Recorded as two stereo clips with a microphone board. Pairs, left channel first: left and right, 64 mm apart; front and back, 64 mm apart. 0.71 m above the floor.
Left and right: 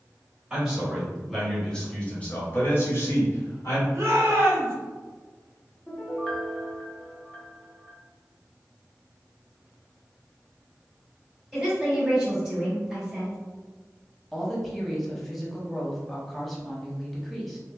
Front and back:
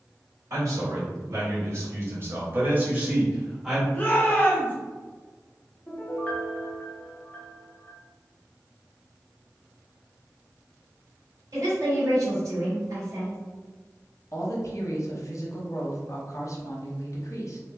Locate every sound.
0.5 s a man speaking: 165° right, 1.7 m; by 3.8 s 95° left, 1.6 m
3.9 s a shout: 65° right, 0.7 m
5.9 s a piano: 20° left, 0.7 m
11.5 s a woman speaking: 165° right, 1.9 m
14.3 s a woman speaking: straight ahead, 0.9 m